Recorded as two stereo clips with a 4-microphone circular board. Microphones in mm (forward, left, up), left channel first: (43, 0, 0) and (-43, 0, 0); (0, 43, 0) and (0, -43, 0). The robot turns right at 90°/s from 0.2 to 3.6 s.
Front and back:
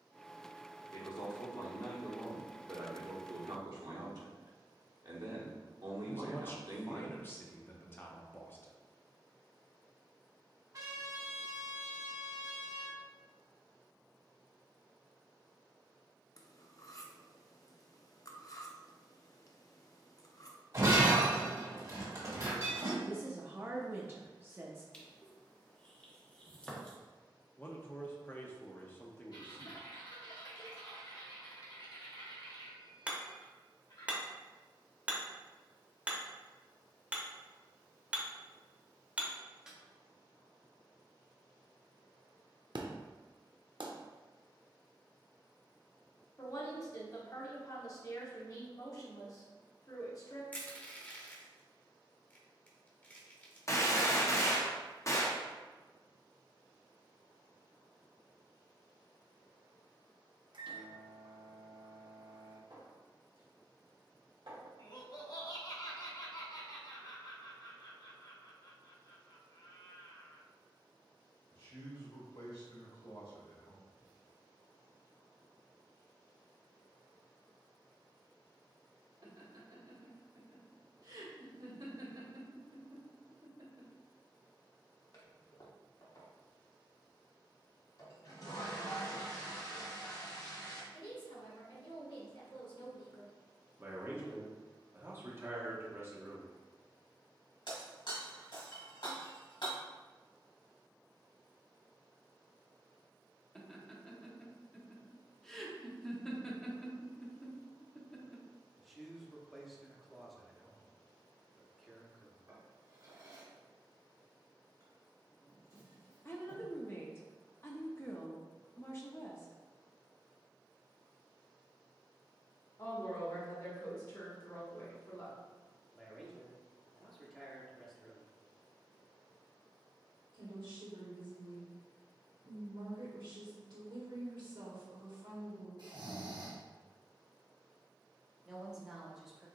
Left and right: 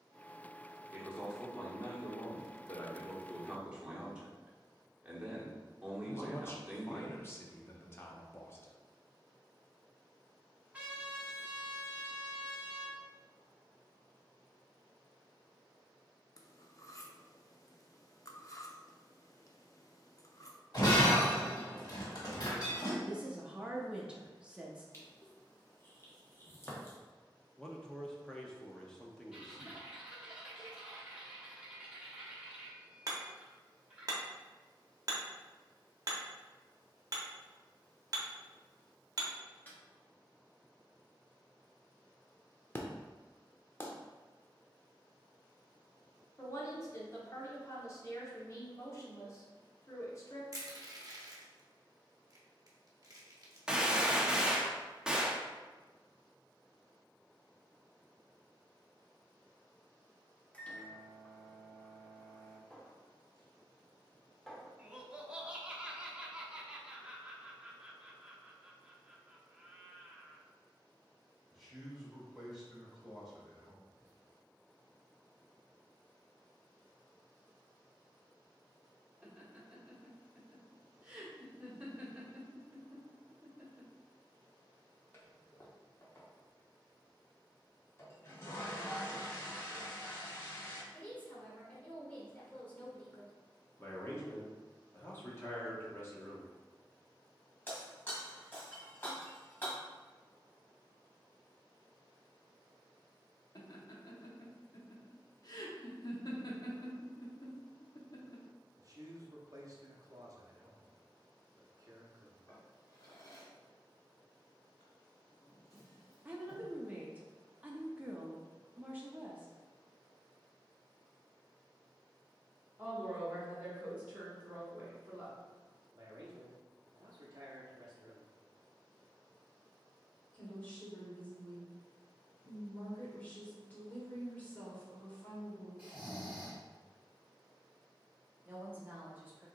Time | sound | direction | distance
0.9 | a man speaking | 50° right | 1.4 m
6.0 | a man speaking | 45° left | 0.6 m
10.7 | a trumpet | 160° right | 1.2 m
16.4 | cutlery clinking | 45° left | 0.6 m
20.7 | breaking glass | 130° left | 1.9 m
23.0 | a woman speaking | 155° right | 0.6 m
24.9 | crushing | 65° left | 1.0 m
27.6 | a man speaking | 15° left | 0.7 m
29.3 | typing on a keyboard | 15° right | 1.4 m
33.1 | hammering | 115° right | 1.0 m
39.7 | a snare drum | 110° left | 1.1 m
42.8 | an explosion | 155° left | 0.6 m
46.4 | a woman speaking | 40° left | 1.1 m
50.5 | crushing | 65° right | 1.0 m
53.7 | a gunshot | 20° right | 0.7 m
60.5 | a microwave | 165° left | 0.8 m
62.7 | a clink | 175° left | 1.3 m
64.8 | laughter | 15° right | 1.0 m
71.5 | a man speaking | straight ahead | 2.0 m
73.9 | whispering | 155° left | 2.0 m
79.2 | laughter | 165° right | 1.6 m
85.1 | a toilet flushing | 35° left | 1.1 m
90.9 | a woman speaking | 15° left | 1.6 m
93.8 | a man speaking | 135° left | 1.1 m
97.7 | breaking glass | 25° left | 1.7 m
103.5 | laughter | 80° left | 1.1 m
108.8 | a man speaking | 90° right | 0.8 m
112.5 | a drawer | 135° left | 2 m
116.2 | a woman speaking | 30° right | 0.6 m
122.8 | a woman speaking | 20° right | 1.6 m
126.0 | a man speaking | 85° right | 0.8 m
130.3 | a woman speaking | 160° left | 1.7 m
135.8 | snoring | 165° right | 2 m
138.4 | a woman speaking | 110° right | 0.9 m